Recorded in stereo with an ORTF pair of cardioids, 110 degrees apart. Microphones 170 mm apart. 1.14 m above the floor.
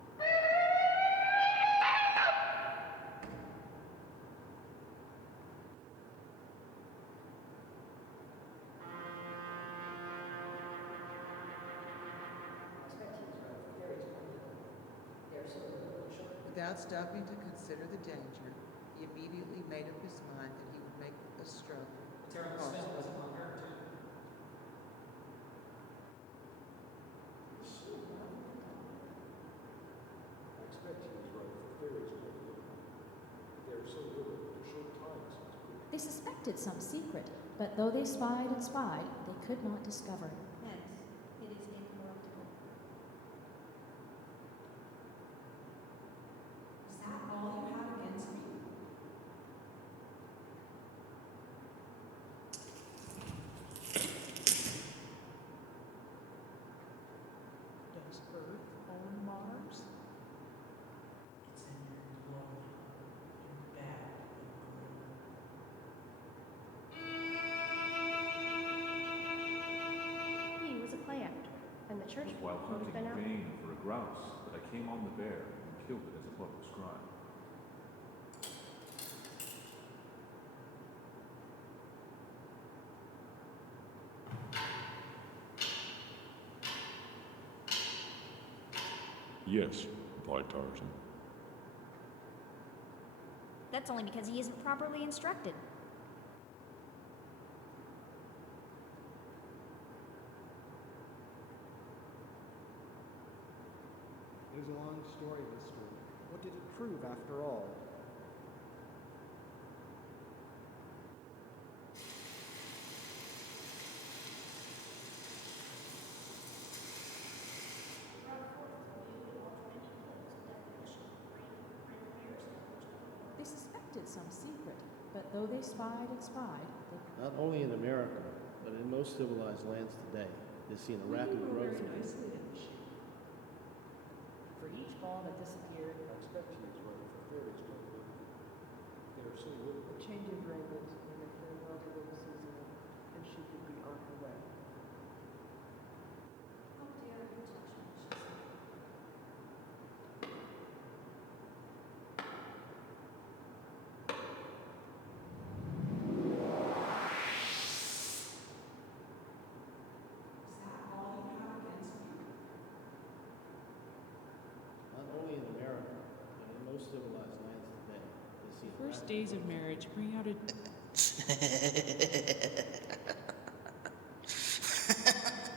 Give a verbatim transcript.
Without stopping to consider the danger, he immediately made up his mind that he would make a stroke. Terrence Smith was among her, too. Is she alone? I expect he was right for fairies to live. They're so little in a short time since quick. They suspected some secret, but though they spied and spied, they could not discover it. Hence, it is incorruptible. Is that all you have against me? Does Earth own Mars? It's in your blood, and bad and He was a play actor, and the church while hunting in vain for a grouse that I came on the bear and killed it as above described. Yes, replied Tarzan. That's only because he isn't properly instructed. It is a long story, this story. What did it prove after all? They suspected some secret, but though they spied and spied, they... Not only in America, but in most civilized lands today, is seen a rapid growth. For each ball that disappeared, I expect he was right for fairies to live. They are so little. A change of raiment and a farewell to little Susan, and she could be on her way. How dare you touch me, she said. Civilized lands today. The first days of marriage bring out a...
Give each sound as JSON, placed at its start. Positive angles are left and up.
{"t": 0.2, "sound": "a scream", "azimuth_deg": 25, "distance_m": 2.0}
{"t": 3.2, "sound": "a thud", "azimuth_deg": -65, "distance_m": 2.5}
{"t": 8.8, "sound": "a trumpet", "azimuth_deg": -55, "distance_m": 2.0}
{"t": 12.8, "sound": "a man speaking", "azimuth_deg": 50, "distance_m": 4.0}
{"t": 16.4, "sound": "a woman speaking", "azimuth_deg": 65, "distance_m": 0.9}
{"t": 22.2, "sound": "a man speaking", "azimuth_deg": 60, "distance_m": 4.0}
{"t": 27.6, "sound": "a woman speaking", "azimuth_deg": 55, "distance_m": 3.0}
{"t": 30.6, "sound": "a man speaking", "azimuth_deg": 30, "distance_m": 3.0}
{"t": 35.9, "sound": "a woman speaking", "azimuth_deg": 20, "distance_m": 0.9}
{"t": 40.6, "sound": "a woman speaking", "azimuth_deg": 25, "distance_m": 2.5}
{"t": 46.9, "sound": "a woman speaking", "azimuth_deg": 50, "distance_m": 4.5}
{"t": 52.5, "sound": "tearing paper", "azimuth_deg": -40, "distance_m": 1.4}
{"t": 57.9, "sound": "a woman speaking", "azimuth_deg": 35, "distance_m": 1.3}
{"t": 61.4, "sound": "a woman speaking", "azimuth_deg": 55, "distance_m": 5.0}
{"t": 66.9, "sound": "a violin", "azimuth_deg": 65, "distance_m": 2.0}
{"t": 70.6, "sound": "a woman speaking", "azimuth_deg": 5, "distance_m": 1.1}
{"t": 72.2, "sound": "a man speaking", "azimuth_deg": 10, "distance_m": 0.8}
{"t": 78.3, "sound": "a dropped coin", "azimuth_deg": 55, "distance_m": 2.5}
{"t": 84.3, "sound": "ticking", "azimuth_deg": 70, "distance_m": 3.5}
{"t": 89.5, "sound": "a man speaking", "azimuth_deg": -35, "distance_m": 0.6}
{"t": 93.7, "sound": "a woman speaking", "azimuth_deg": 35, "distance_m": 0.6}
{"t": 104.5, "sound": "a man speaking", "azimuth_deg": 40, "distance_m": 0.6}
{"t": 106.3, "sound": "a man speaking", "azimuth_deg": 15, "distance_m": 0.9}
{"t": 111.9, "sound": "frying", "azimuth_deg": 20, "distance_m": 3.5}
{"t": 118.1, "sound": "a woman speaking", "azimuth_deg": -50, "distance_m": 3.5}
{"t": 123.4, "sound": "a woman speaking", "azimuth_deg": 20, "distance_m": 1.1}
{"t": 127.2, "sound": "a man speaking", "azimuth_deg": -65, "distance_m": 0.6}
{"t": 131.0, "sound": "a woman speaking", "azimuth_deg": -65, "distance_m": 1.6}
{"t": 134.4, "sound": "a man speaking", "azimuth_deg": -15, "distance_m": 1.5}
{"t": 136.1, "sound": "a man speaking", "azimuth_deg": -45, "distance_m": 1.9}
{"t": 139.9, "sound": "a woman speaking", "azimuth_deg": -5, "distance_m": 1.4}
{"t": 146.8, "sound": "a woman speaking", "azimuth_deg": 65, "distance_m": 4.5}
{"t": 148.1, "sound": "a clap", "azimuth_deg": 70, "distance_m": 1.7}
{"t": 155.0, "sound": "a whoosh", "azimuth_deg": 65, "distance_m": 5.0}
{"t": 160.4, "sound": "a woman speaking", "azimuth_deg": 55, "distance_m": 5.0}
{"t": 164.9, "sound": "a man speaking", "azimuth_deg": 60, "distance_m": 1.1}
{"t": 168.7, "sound": "a woman speaking", "azimuth_deg": 40, "distance_m": 0.6}
{"t": 170.5, "sound": "laughter", "azimuth_deg": -65, "distance_m": 0.6}